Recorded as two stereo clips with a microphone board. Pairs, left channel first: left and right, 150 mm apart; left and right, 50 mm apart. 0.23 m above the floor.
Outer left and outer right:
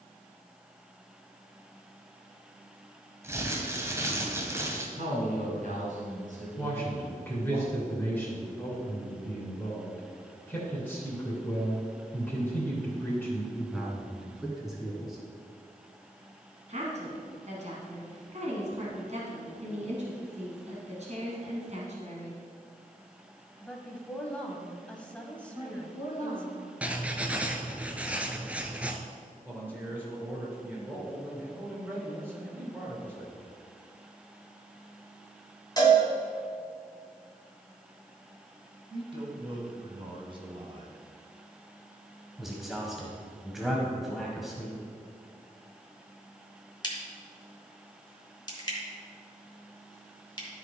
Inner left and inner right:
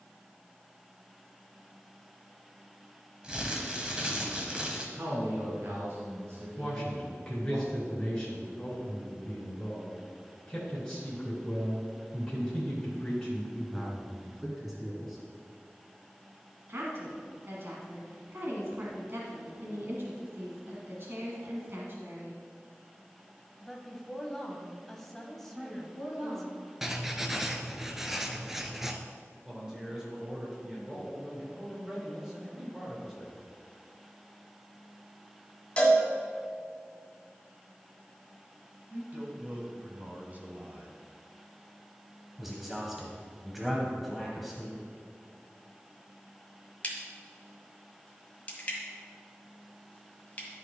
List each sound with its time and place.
3.2 s crumpling: 20° right (ahead or behind), 1.1 m
5.0 s a man speaking: 60° right (ahead or behind), 1.9 m
6.6 s a man speaking: 10° left (ahead or behind), 3 m
13.5 s a man speaking: 5° right (ahead or behind), 2.5 m
16.7 s a woman speaking: 50° right (ahead or behind), 1.9 m
23.6 s a woman speaking: 10° left (ahead or behind), 1.1 m
25.5 s a woman speaking: 25° right (ahead or behind), 2 m
26.8 s writing: 10° right (ahead or behind), 0.6 m
29.4 s a man speaking: 15° right (ahead or behind), 3 m
35.8 s a cowbell: 25° left (ahead or behind), 2 m
38.9 s a man speaking: 35° right (ahead or behind), 1.5 m
42.4 s a man speaking: centre (ahead or behind), 1.1 m
46.8 s a crack: 30° left (ahead or behind), 1.7 m